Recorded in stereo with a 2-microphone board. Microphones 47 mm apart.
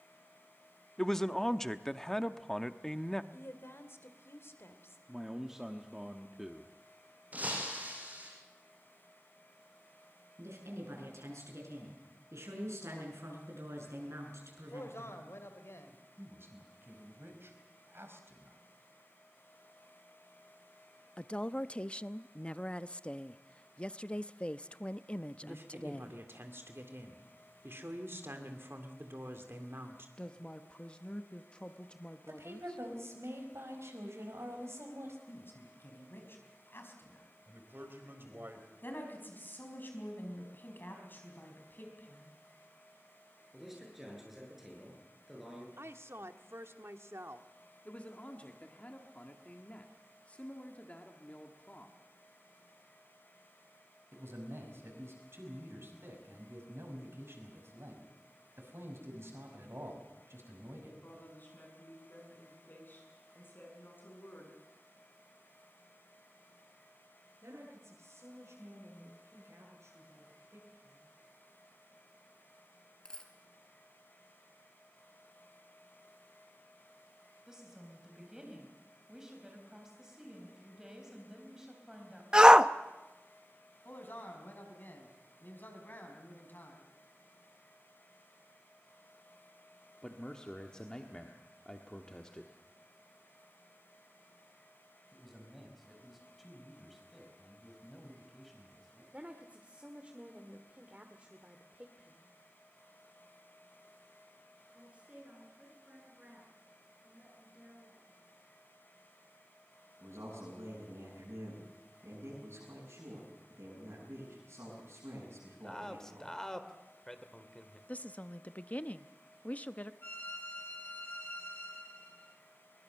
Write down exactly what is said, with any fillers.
It was an object that had upon it a neck. He advanced a few steps. My own son's gone too. And if anybody attempts to get in, be sure you stand in front of the door as they mount to prevent them. Arm went up again. He was not given rich fast enough. A dull rotation, never at a stay. Yesterday's face, twin image and of if today. If anybody attempts to get in, be sure you stand in front of the door as they mount. Does my prisoner give trouble to my brothers? The paper boats made by children are also what things and getting rich fast enough. And the clergyman's wife. Then I could see so much more than your pink apple tree by your pig pen. The district judge was at the table. The lawyer. I saw it first myself. It was an object that had upon it a net, similar to that of milled cloth. It was a net at least two meters thick and with no indication of its length. The flames didn't stop it at all, just annoyed it. Brother this nephew read it in his face and said not a word. Then I could see so much more than your pink apple tree by the pig pen. This is only the beginning. We should better cross the sea in a few days and then we shall find out. Ah! Fuller's arm went up again, and he was on the ground in moving time. But Mercer, it's a nightmare, I protested. It was immense, at least two meters thick, and with no indication of its length. Then I could see so much more than your pink apple tree by the pig pen. I stayed on a good friend ground, and let me down. It was also late in the afternoon, and Dick was quite sure they had not reached Salt Springs before. Stop, stop! Cried the pumpkin. This is only the beginning. We shall get a...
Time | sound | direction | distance
1.0 | a man speaking | 10° left (ahead or behind) | 0.9 m
3.3 | a woman speaking | 60° left (ahead or behind) | 2.5 m
5.1 | a man speaking | 10° right (ahead or behind) | 1.2 m
7.3 | breaking glass | 35° right (ahead or behind) | 5 m
10.4 | a woman speaking | 80° right | 7.5 m
14.7 | a man speaking | 70° left (ahead or behind) | 2.5 m
16.2 | a woman speaking | 60° right (ahead or behind) | 3.5 m
21.2 | a woman speaking | 25° left (ahead or behind) | 0.6 m
25.4 | a woman speaking | 60° right (ahead or behind) | 2 m
30.2 | a woman speaking | 20° left (ahead or behind) | 1.1 m
32.3 | a woman speaking | 75° right (ahead or behind) | 4.5 m
35.3 | a woman speaking | 55° left (ahead or behind) | 4.5 m
37.5 | a man speaking | 50° right (ahead or behind) | 4 m
38.8 | a woman speaking | 45° left (ahead or behind) | 4.5 m
43.5 | a man speaking | 5° right (ahead or behind) | 9.5 m
45.8 | a woman speaking | 65° right (ahead or behind) | 1.4 m
47.9 | a man speaking | 30° left (ahead or behind) | 1.7 m
54.1 | a man speaking | 65° right (ahead or behind) | 6 m
61.0 | a woman speaking | 45° left (ahead or behind) | 8 m
67.4 | a woman speaking | 80° right | 9 m
73.0 | a dropped coin | 15° left (ahead or behind) | 2.5 m
77.5 | a woman speaking | 15° right (ahead or behind) | 4 m
82.3 | a shout | 20° right (ahead or behind) | 0.8 m
83.8 | a man speaking | 45° left (ahead or behind) | 5 m
90.0 | a man speaking | 15° left (ahead or behind) | 1.4 m
95.1 | a man speaking | centre (ahead or behind) | 4.5 m
99.1 | a woman speaking | 30° right (ahead or behind) | 1.7 m
104.7 | a woman speaking | 25° right (ahead or behind) | 10 m
110.0 | a man speaking | 70° right (ahead or behind) | 8.5 m
115.6 | a man speaking | 10° left (ahead or behind) | 2.0 m
117.9 | a woman speaking | 30° left (ahead or behind) | 0.7 m
120.0 | a violin | 45° left (ahead or behind) | 4.5 m